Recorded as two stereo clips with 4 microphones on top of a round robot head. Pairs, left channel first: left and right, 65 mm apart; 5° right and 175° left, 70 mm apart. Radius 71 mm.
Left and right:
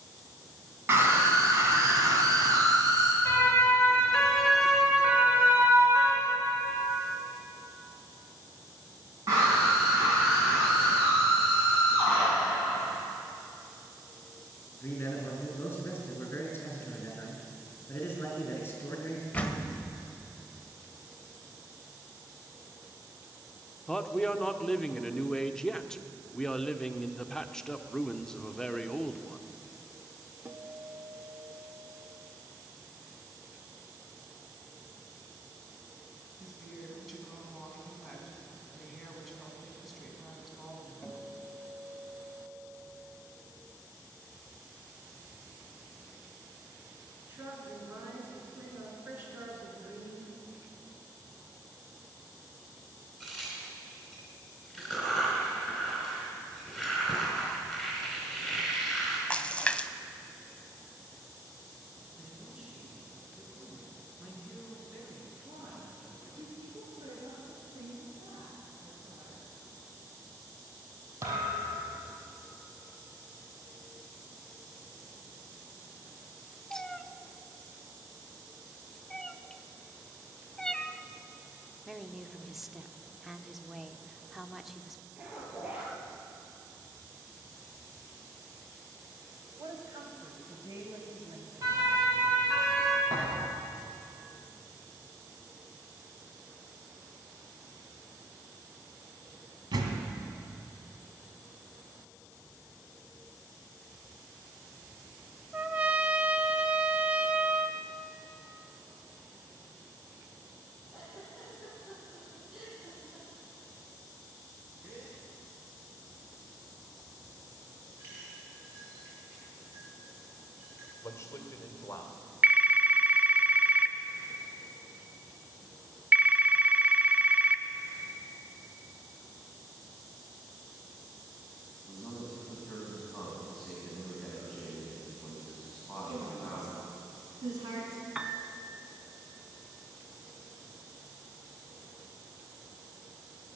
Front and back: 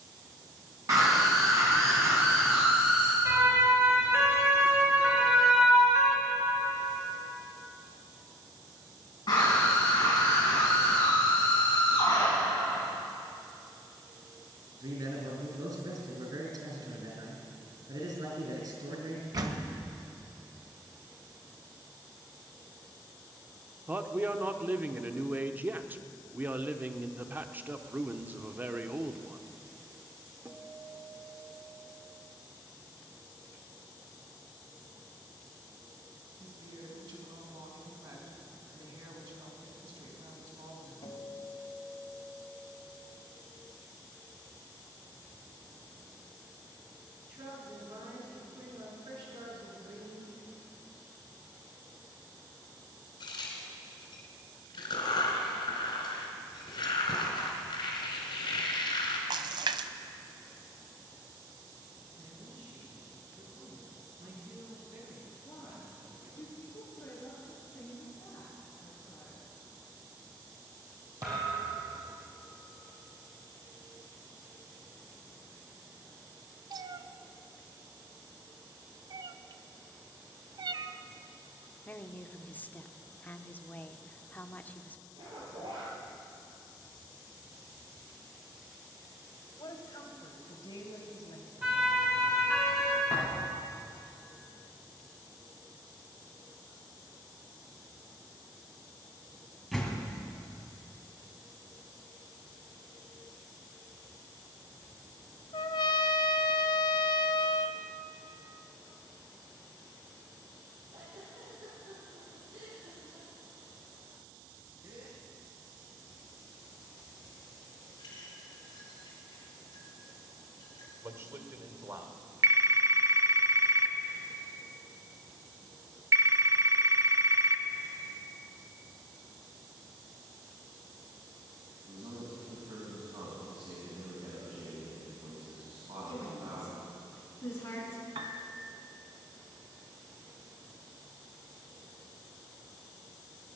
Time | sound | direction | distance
0.9 | a scream | 140° right | 4 m
3.2 | a siren | 140° left | 3 m
9.3 | a scream | 45° right | 5.5 m
14.8 | a man speaking | 145° left | 4.5 m
19.3 | a door slam | 155° left | 1.6 m
23.9 | a man speaking | 160° left | 0.9 m
30.4 | a guitar | 135° right | 1.1 m
36.4 | a woman speaking | straight behind | 4 m
41.0 | a guitar | 10° left | 1.8 m
47.3 | a woman speaking | 150° right | 5 m
53.2 | a crack | 5° right | 3.5 m
59.3 | a splash | 165° left | 0.8 m
62.2 | a man speaking | 170° right | 5.5 m
65.4 | a woman speaking | 70° right | 5.5 m
71.2 | a thud | 130° right | 3 m
76.7 | a cat meowing | 170° left | 0.6 m
81.8 | a woman speaking | 10° right | 0.8 m
85.2 | a zipper | 155° right | 3.5 m
89.6 | a woman speaking | 40° right | 2.5 m
91.6 | a siren | 120° right | 5.5 m
93.1 | a thud | 75° right | 6.5 m
99.7 | a door slam | 95° right | 2.5 m
105.5 | a trumpet | 15° right | 0.9 m
110.9 | a giggle | 170° right | 6 m
114.8 | a gasp | 165° right | 5 m
118.0 | a clink | 35° right | 5.5 m
121.0 | a man speaking | 130° left | 1.9 m
122.4 | a phone ringing | 155° right | 0.7 m
131.9 | a man speaking | 175° left | 3.5 m
136.1 | a woman speaking | 65° right | 4.5 m
138.2 | a piano | 170° right | 1.0 m